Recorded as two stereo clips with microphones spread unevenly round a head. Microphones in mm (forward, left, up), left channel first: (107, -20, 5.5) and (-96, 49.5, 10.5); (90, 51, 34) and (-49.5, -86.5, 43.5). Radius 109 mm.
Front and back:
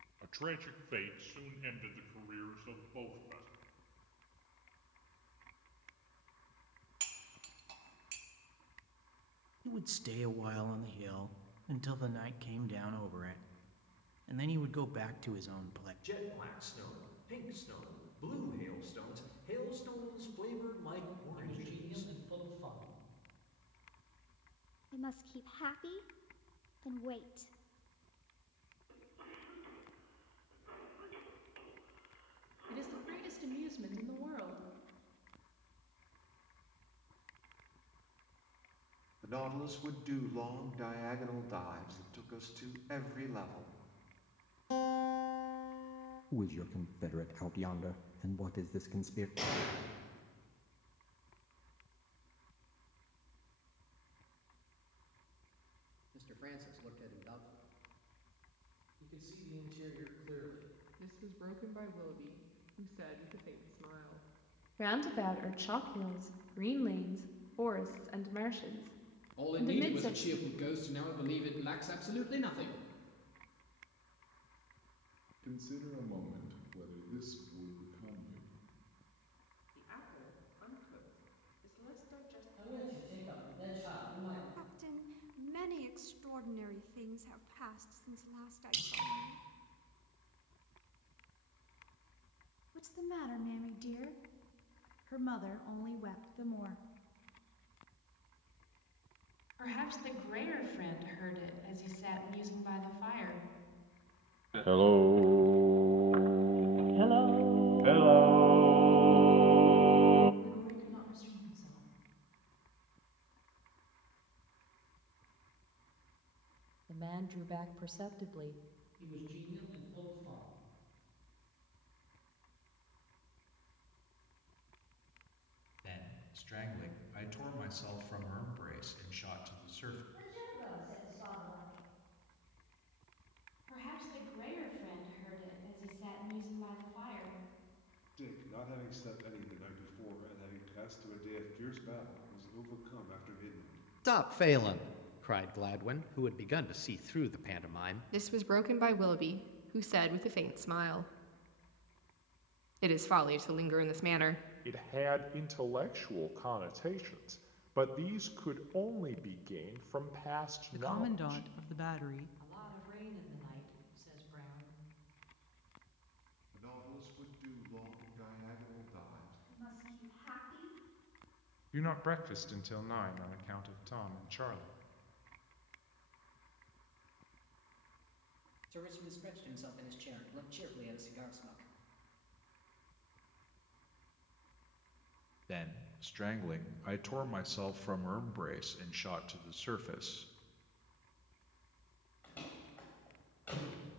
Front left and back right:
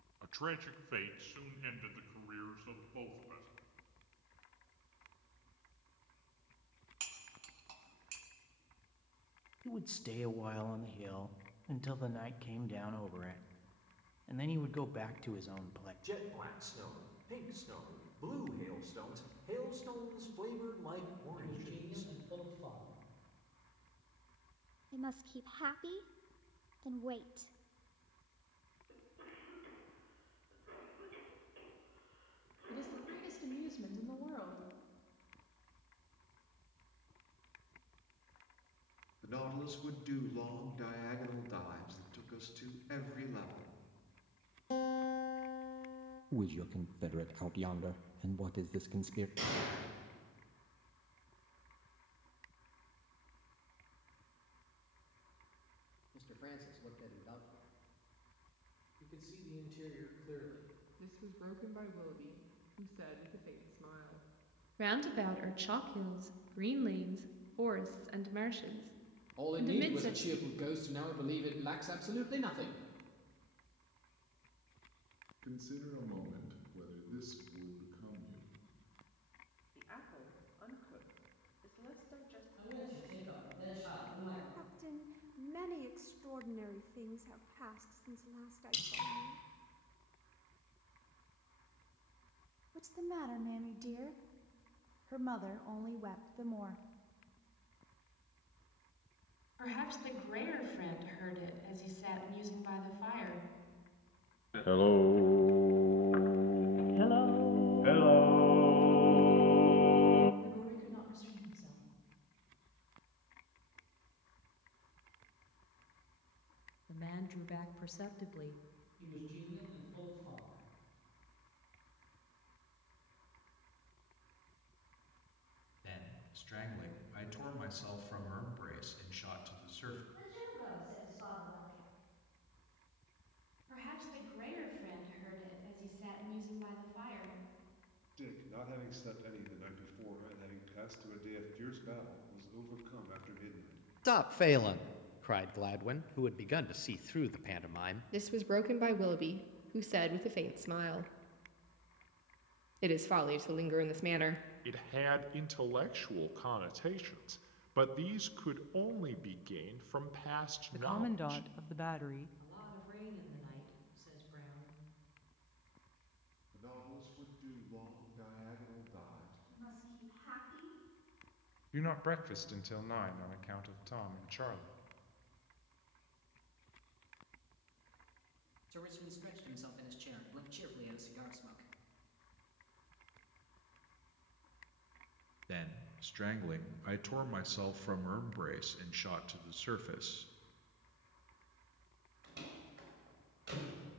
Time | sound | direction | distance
0.2 | a man speaking | 145° right | 0.7 m
7.0 | cutlery clinking | 155° right | 1.5 m
9.7 | a man speaking | 130° left | 0.8 m
16.0 | a man speaking | 65° right | 3.5 m
21.4 | a man speaking | 155° left | 6 m
24.9 | a woman speaking | 75° right | 0.6 m
28.9 | a cough | 175° right | 6.5 m
32.7 | a woman speaking | 120° left | 2.5 m
39.2 | a man speaking | 85° left | 2.5 m
44.7 | a guitar | straight ahead | 1.7 m
46.3 | a man speaking | 85° right | 0.6 m
49.4 | a gunshot | 110° right | 7.5 m
56.1 | a man speaking | 110° left | 3 m
59.0 | a man speaking | 135° left | 3.5 m
61.0 | a woman speaking | 165° right | 1.4 m
64.8 | a woman speaking | 100° right | 1.5 m
69.4 | a man speaking | 65° right | 1.8 m
75.4 | a man speaking | 145° right | 3 m
79.8 | a woman speaking | 40° right | 3.5 m
82.6 | a man speaking | 135° right | 6.5 m
84.6 | a woman speaking | 145° left | 1.1 m
88.7 | dripping | 110° left | 4 m
92.8 | a woman speaking | 60° right | 0.9 m
99.6 | a woman speaking | 15° left | 3.5 m
104.5 | singing | 100° left | 0.6 m
110.4 | a woman speaking | 30° right | 6.5 m
116.9 | a woman speaking | 90° left | 1.3 m
119.0 | a man speaking | 150° right | 10 m
125.8 | a man speaking | 30° left | 3 m
130.1 | a woman speaking | 140° right | 8 m
133.7 | a woman speaking | 90° right | 8 m
138.2 | a man speaking | 85° right | 3 m
144.1 | a man speaking | 15° left | 0.7 m
148.1 | a woman speaking | 170° left | 0.8 m
154.7 | a man speaking | 120° right | 0.8 m
160.7 | a woman speaking | 35° right | 0.7 m
162.4 | a woman speaking | 170° right | 4.5 m
166.5 | a man speaking | 155° left | 3 m
169.5 | a woman speaking | 110° right | 9 m
171.7 | a man speaking | 10° left | 1.2 m
178.7 | a man speaking | 140° right | 3 m
185.5 | a man speaking | 110° right | 1.0 m
192.2 | a door slam | 100° right | 5 m